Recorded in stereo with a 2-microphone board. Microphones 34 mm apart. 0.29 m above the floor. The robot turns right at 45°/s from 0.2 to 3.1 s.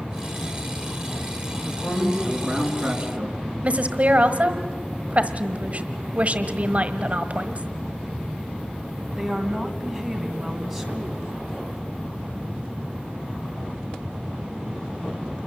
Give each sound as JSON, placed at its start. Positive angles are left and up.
{"t": 1.6, "sound": "a man speaking", "azimuth_deg": 140, "distance_m": 4.5}
{"t": 3.6, "sound": "a woman speaking", "side_deg": -40, "distance_m": 1.3}
{"t": 9.2, "sound": "a woman speaking", "side_deg": -5, "distance_m": 2.5}